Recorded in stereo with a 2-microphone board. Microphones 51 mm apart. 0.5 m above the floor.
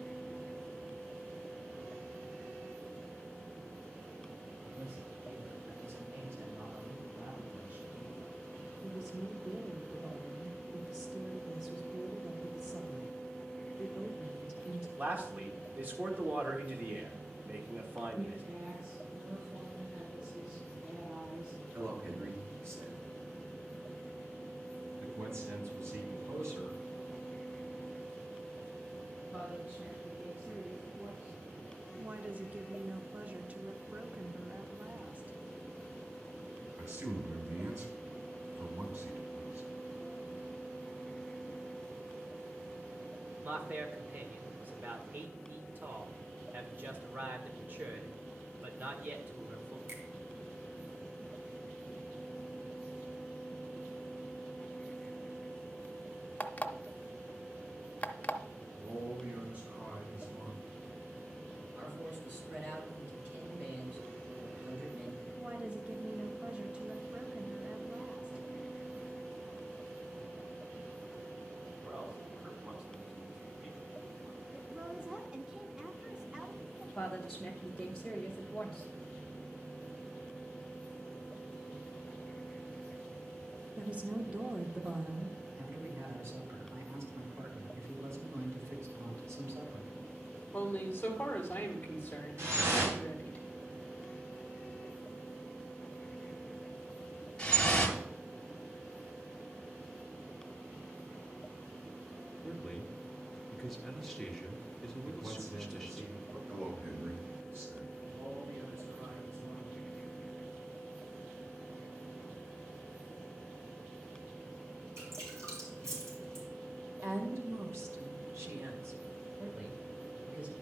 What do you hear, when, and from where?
4.6 s a man speaking: 45° right (ahead or behind), 1.9 m; by 8.4 s 25° right (ahead or behind), 3.5 m
8.8 s a woman speaking: 25° right (ahead or behind), 1.2 m
15.0 s a man speaking: 40° right (ahead or behind), 1.5 m
18.1 s a woman speaking: 25° right (ahead or behind), 5.5 m
21.7 s a man speaking: 60° right (ahead or behind), 5 m
25.0 s a man speaking: 65° right (ahead or behind), 4 m
29.3 s a woman speaking: 30° right (ahead or behind), 3 m
32.0 s a woman speaking: 30° right (ahead or behind), 0.7 m
36.8 s a man speaking: 55° right (ahead or behind), 3 m
43.4 s a man speaking: 40° right (ahead or behind), 1.5 m
49.9 s a finger snap: 60° right (ahead or behind), 2 m
56.4 s an alarm clock: 35° left (ahead or behind), 0.5 m
58.7 s a man speaking: 30° right (ahead or behind), 4 m
61.8 s a man speaking: 40° right (ahead or behind), 5.5 m
65.4 s a woman speaking: 25° right (ahead or behind), 0.9 m
71.8 s a man speaking: 20° right (ahead or behind), 5 m
74.5 s a woman speaking: 15° right (ahead or behind), 0.7 m
77.0 s a woman speaking: 10° left (ahead or behind), 1.4 m
83.8 s a woman speaking: 30° right (ahead or behind), 1.2 m
85.6 s a man speaking: 65° right (ahead or behind), 2.5 m
90.5 s a woman speaking: 25° left (ahead or behind), 1.8 m
92.4 s dripping: 65° right (ahead or behind), 3 m
97.4 s dripping: 20° left (ahead or behind), 1.9 m
102.4 s a man speaking: centre (ahead or behind), 1.3 m
105.0 s a man speaking: 75° right (ahead or behind), 4 m
106.5 s a man speaking: 45° right (ahead or behind), 6 m
108.1 s a man speaking: 70° right (ahead or behind), 3 m
115.0 s dripping: 70° right (ahead or behind), 5.5 m
117.0 s a woman speaking: 65° right (ahead or behind), 2.0 m
119.4 s a man speaking: 30° right (ahead or behind), 2 m